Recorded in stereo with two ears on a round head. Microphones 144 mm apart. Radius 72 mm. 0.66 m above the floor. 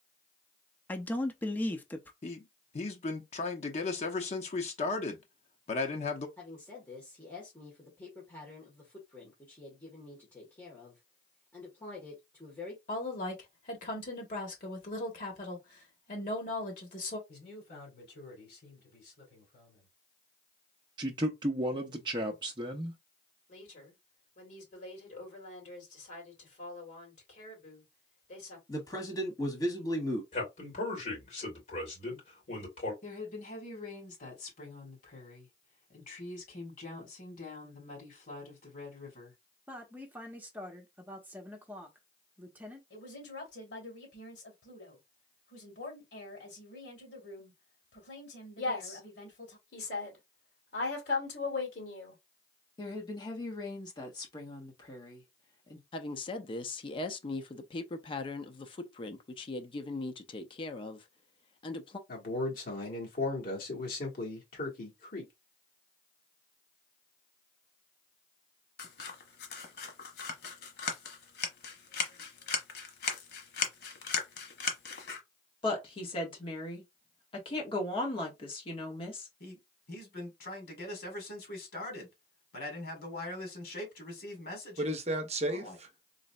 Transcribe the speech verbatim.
I don't believe the... He, he's been trying to get us ever since we started, but I didn't have the... Having said this, he asked me for the paper pattern of the footprint, which he had given me to take care of, and applied it to a very... All alike had come to Nebraska with little capital and no knowledge of the sort... His newfound maturity seemed to be slipping from him. She took to one of the chaps then? Later, when these belated overlanders decided to follow on to Caribou, they saw... The president was visibly moved. Captain Pershing, said the president, when the par... There had been heavy rains that spring on the prairie, and trees came jouncing down the muddy flood of the Red River. But we finally started about seven o'clock. Lieutenant? It was interrupted by the reappearance of Pluto, whose important air, as he re-entered the room, proclaimed him the yes, bearer of eventful times. He said, I have come to awaken you. There had been heavy rains that spring on the prairie, and having said this, he asked me for the paper pattern of the footprint which he had given me to take care of, and a, a board sign informed us it was simply Turkey Creek. But, he said to Mary, I can't go on like this, you know, miss. He, he's been trying to get us ever since we started, but I didn't have the wireless in shape to receive messages. But is that safe?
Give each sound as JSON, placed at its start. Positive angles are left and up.
{"t": 0.9, "sound": "a man speaking", "side_deg": 10, "distance_m": 0.6}
{"t": 2.2, "sound": "a man speaking", "side_deg": 40, "distance_m": 0.7}
{"t": 6.4, "sound": "a woman speaking", "side_deg": 15, "distance_m": 1.6}
{"t": 12.9, "sound": "a woman speaking", "side_deg": 50, "distance_m": 1.5}
{"t": 17.3, "sound": "a man speaking", "side_deg": 65, "distance_m": 3.0}
{"t": 21.0, "sound": "a man speaking", "side_deg": -30, "distance_m": 0.6}
{"t": 23.5, "sound": "a woman speaking", "side_deg": 50, "distance_m": 3.0}
{"t": 28.7, "sound": "a man speaking", "side_deg": 25, "distance_m": 1.4}
{"t": 30.3, "sound": "a man speaking", "side_deg": 45, "distance_m": 3.0}
{"t": 33.0, "sound": "a woman speaking", "side_deg": 55, "distance_m": 3.5}
{"t": 39.7, "sound": "a woman speaking", "side_deg": -10, "distance_m": 1.1}
{"t": 42.9, "sound": "a woman speaking", "side_deg": 80, "distance_m": 2.5}
{"t": 48.6, "sound": "a woman speaking", "side_deg": 70, "distance_m": 2.5}
{"t": 52.8, "sound": "a woman speaking", "side_deg": 25, "distance_m": 1.1}
{"t": 55.9, "sound": "a woman speaking", "side_deg": 30, "distance_m": 0.6}
{"t": 62.1, "sound": "a man speaking", "side_deg": 60, "distance_m": 1.8}
{"t": 68.8, "sound": "scissors", "side_deg": 70, "distance_m": 1.1}
{"t": 75.6, "sound": "a woman speaking", "side_deg": 35, "distance_m": 1.7}
{"t": 79.4, "sound": "a man speaking", "side_deg": 65, "distance_m": 2.5}
{"t": 84.8, "sound": "a man speaking", "side_deg": -40, "distance_m": 0.8}